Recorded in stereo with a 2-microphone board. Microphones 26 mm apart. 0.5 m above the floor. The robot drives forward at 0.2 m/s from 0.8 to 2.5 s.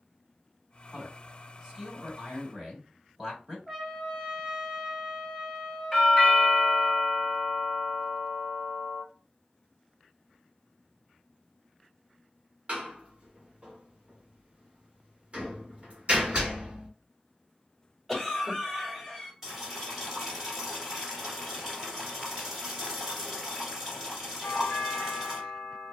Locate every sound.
0.9 s a man speaking: 30° right (ahead or behind), 1.5 m; by 3.6 s 25° right (ahead or behind), 1.7 m
3.7 s a trumpet: 15° right (ahead or behind), 1.8 m
5.9 s a doorbell: 5° left (ahead or behind), 1.9 m
12.7 s a door slam: 40° right (ahead or behind), 1.1 m
18.1 s a cough: centre (ahead or behind), 1.3 m
19.4 s boiling: 10° right (ahead or behind), 1.6 m
24.4 s a doorbell: 20° left (ahead or behind), 1.3 m